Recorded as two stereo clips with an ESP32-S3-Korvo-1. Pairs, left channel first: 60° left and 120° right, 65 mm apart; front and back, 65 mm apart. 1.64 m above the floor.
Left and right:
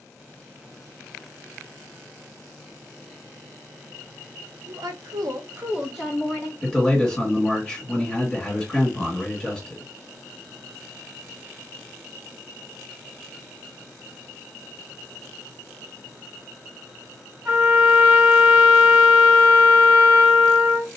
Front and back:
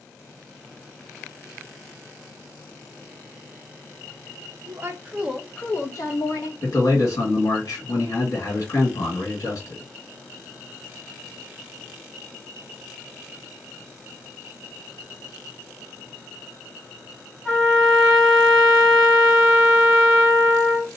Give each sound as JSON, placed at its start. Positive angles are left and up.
{"t": 4.7, "sound": "a woman speaking", "azimuth_deg": -130, "distance_m": 1.2}
{"t": 6.6, "sound": "a man speaking", "azimuth_deg": -20, "distance_m": 2.0}
{"t": 17.4, "sound": "a trumpet", "azimuth_deg": -85, "distance_m": 1.7}